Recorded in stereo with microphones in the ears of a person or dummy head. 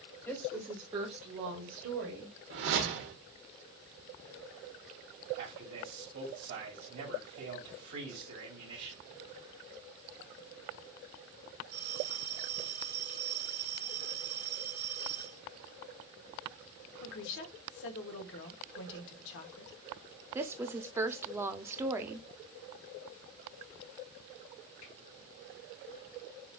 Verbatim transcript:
This was his first long story. After this, both sides never failed to freeze their ammunition. "Grisha," said the little girl, pointing to the chocolate. This was his first long story.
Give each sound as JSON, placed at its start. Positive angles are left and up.
{"t": 0.2, "sound": "a woman speaking", "side_deg": 10, "distance_m": 1.2}
{"t": 2.5, "sound": "a whoosh", "side_deg": -65, "distance_m": 0.9}
{"t": 5.4, "sound": "a man speaking", "side_deg": -60, "distance_m": 2.0}
{"t": 11.7, "sound": "a bell", "side_deg": -70, "distance_m": 2.0}
{"t": 17.0, "sound": "a woman speaking", "side_deg": 55, "distance_m": 1.1}
{"t": 20.4, "sound": "a woman speaking", "side_deg": -15, "distance_m": 0.6}
{"t": 24.8, "sound": "a finger snap", "side_deg": 70, "distance_m": 3.0}